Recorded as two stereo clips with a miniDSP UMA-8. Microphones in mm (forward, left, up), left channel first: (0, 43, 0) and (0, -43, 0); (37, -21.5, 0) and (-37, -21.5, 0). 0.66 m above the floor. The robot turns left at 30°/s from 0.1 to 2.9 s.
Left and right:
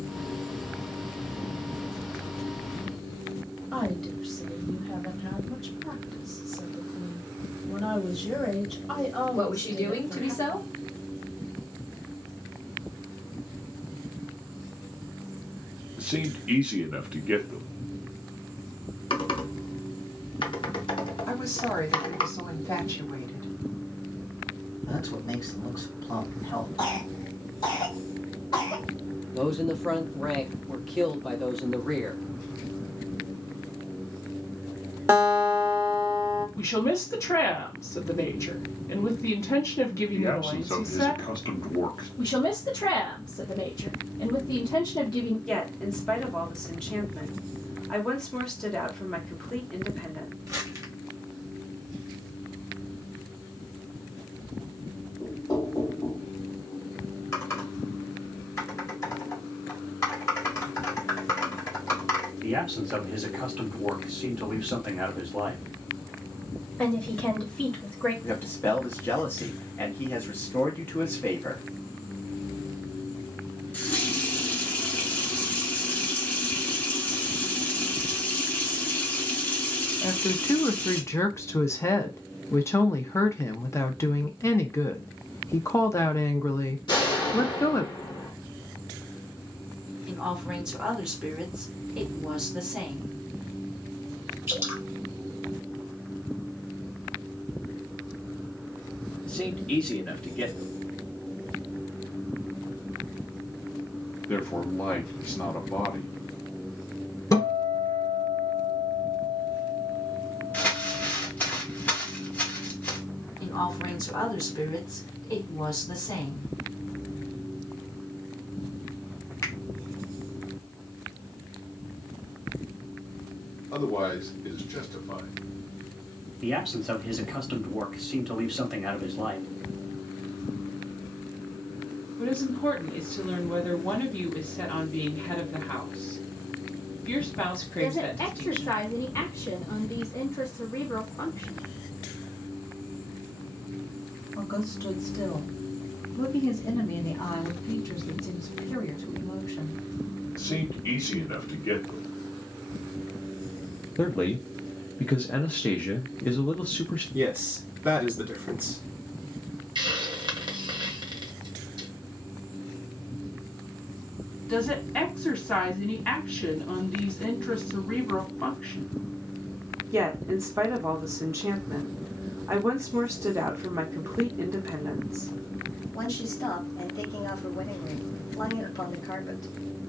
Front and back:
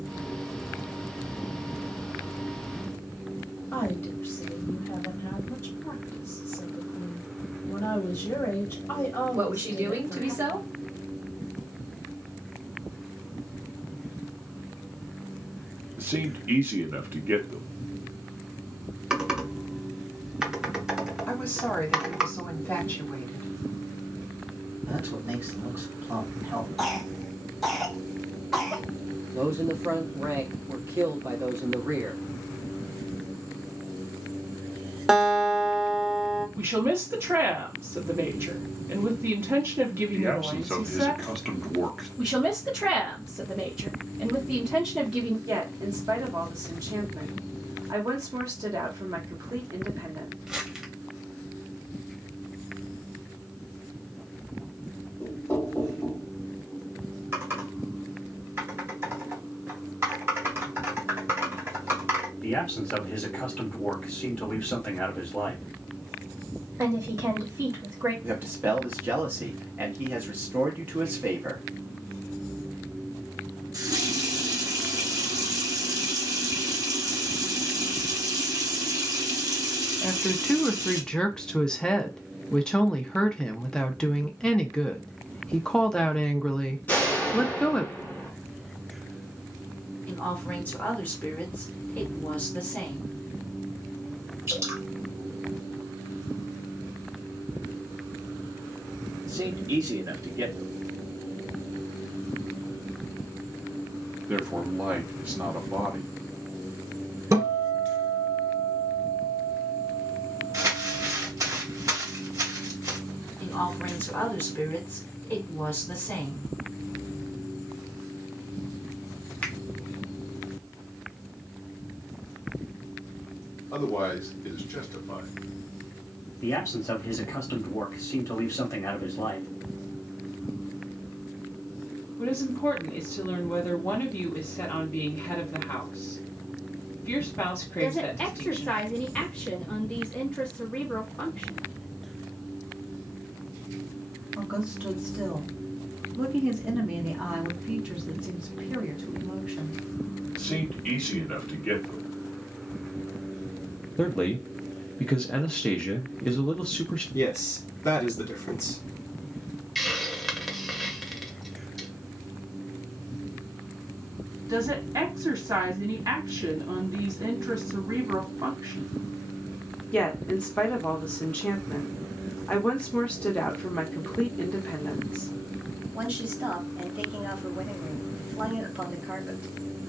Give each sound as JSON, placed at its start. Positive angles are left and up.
{"t": 3.7, "sound": "a woman speaking", "azimuth_deg": 5, "distance_m": 1.4}
{"t": 9.3, "sound": "a woman speaking", "azimuth_deg": 140, "distance_m": 1.6}
{"t": 16.0, "sound": "a man speaking", "azimuth_deg": -155, "distance_m": 0.7}
{"t": 19.1, "sound": "typing on a keyboard", "azimuth_deg": 100, "distance_m": 0.6}
{"t": 21.3, "sound": "a woman speaking", "azimuth_deg": 55, "distance_m": 1.7}
{"t": 24.9, "sound": "a man speaking", "azimuth_deg": 130, "distance_m": 1.7}
{"t": 26.8, "sound": "a cough", "azimuth_deg": 90, "distance_m": 1.4}
{"t": 29.3, "sound": "a man speaking", "azimuth_deg": 175, "distance_m": 0.9}
{"t": 35.1, "sound": "a guitar", "azimuth_deg": -105, "distance_m": 0.8}
{"t": 36.6, "sound": "a woman speaking", "azimuth_deg": 135, "distance_m": 1.0}
{"t": 40.1, "sound": "a man speaking", "azimuth_deg": 90, "distance_m": 0.9}
{"t": 42.2, "sound": "a woman speaking", "azimuth_deg": 105, "distance_m": 0.7}
{"t": 45.5, "sound": "a woman speaking", "azimuth_deg": 170, "distance_m": 1.2}
{"t": 50.5, "sound": "crumpling", "azimuth_deg": -105, "distance_m": 0.9}
{"t": 55.2, "sound": "knocking", "azimuth_deg": 60, "distance_m": 1.5}
{"t": 57.3, "sound": "typing on a keyboard", "azimuth_deg": 135, "distance_m": 1.7}
{"t": 62.4, "sound": "a man speaking", "azimuth_deg": -35, "distance_m": 1.1}
{"t": 66.8, "sound": "a woman speaking", "azimuth_deg": 160, "distance_m": 1.4}
{"t": 68.2, "sound": "a man speaking", "azimuth_deg": 140, "distance_m": 1.0}
{"t": 73.7, "sound": "a running tap", "azimuth_deg": 155, "distance_m": 0.8}
{"t": 80.0, "sound": "a woman speaking", "azimuth_deg": 70, "distance_m": 0.6}
{"t": 86.9, "sound": "a door slam", "azimuth_deg": 65, "distance_m": 1.1}
{"t": 90.1, "sound": "a woman speaking", "azimuth_deg": -20, "distance_m": 1.2}
{"t": 94.5, "sound": "dripping", "azimuth_deg": -145, "distance_m": 1.7}
{"t": 99.2, "sound": "a man speaking", "azimuth_deg": 165, "distance_m": 0.9}
{"t": 104.3, "sound": "a man speaking", "azimuth_deg": 135, "distance_m": 0.6}
{"t": 107.3, "sound": "a guitar", "azimuth_deg": 140, "distance_m": 1.5}
{"t": 110.5, "sound": "crumpling", "azimuth_deg": 155, "distance_m": 1.1}
{"t": 113.4, "sound": "a woman speaking", "azimuth_deg": 50, "distance_m": 1.5}
{"t": 119.4, "sound": "a finger snap", "azimuth_deg": 60, "distance_m": 0.7}
{"t": 123.7, "sound": "a man speaking", "azimuth_deg": 60, "distance_m": 1.6}
{"t": 126.4, "sound": "a man speaking", "azimuth_deg": -5, "distance_m": 1.2}
{"t": 132.2, "sound": "a woman speaking", "azimuth_deg": 35, "distance_m": 1.0}
{"t": 137.8, "sound": "a woman speaking", "azimuth_deg": 65, "distance_m": 1.1}
{"t": 144.4, "sound": "a woman speaking", "azimuth_deg": 115, "distance_m": 1.2}
{"t": 150.3, "sound": "a man speaking", "azimuth_deg": 75, "distance_m": 1.6}
{"t": 154.0, "sound": "a man speaking", "azimuth_deg": 55, "distance_m": 0.5}
{"t": 157.1, "sound": "a man speaking", "azimuth_deg": -35, "distance_m": 1.6}
{"t": 159.8, "sound": "a hiss", "azimuth_deg": -90, "distance_m": 0.6}
{"t": 164.5, "sound": "a woman speaking", "azimuth_deg": 165, "distance_m": 1.4}
{"t": 169.9, "sound": "a woman speaking", "azimuth_deg": -60, "distance_m": 0.6}
{"t": 175.9, "sound": "a woman speaking", "azimuth_deg": 120, "distance_m": 1.2}